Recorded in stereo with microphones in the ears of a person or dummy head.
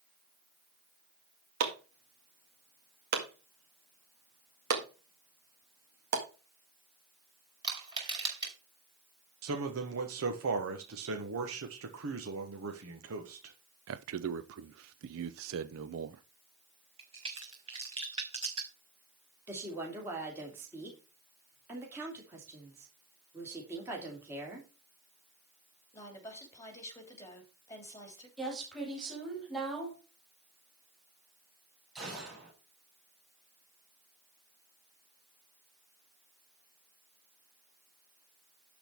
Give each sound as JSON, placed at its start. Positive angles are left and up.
{"t": 1.6, "sound": "chopping", "side_deg": -55, "distance_m": 1.9}
{"t": 7.6, "sound": "crushing", "side_deg": -20, "distance_m": 5.5}
{"t": 9.4, "sound": "a man speaking", "side_deg": -75, "distance_m": 1.4}
{"t": 13.9, "sound": "a man speaking", "side_deg": -75, "distance_m": 0.6}
{"t": 17.0, "sound": "a crack", "side_deg": -20, "distance_m": 0.7}
{"t": 19.5, "sound": "a woman speaking", "side_deg": -10, "distance_m": 3.0}
{"t": 25.9, "sound": "a woman speaking", "side_deg": 15, "distance_m": 3.0}
{"t": 28.4, "sound": "a woman speaking", "side_deg": 0, "distance_m": 3.5}
{"t": 31.9, "sound": "a gunshot", "side_deg": 0, "distance_m": 6.0}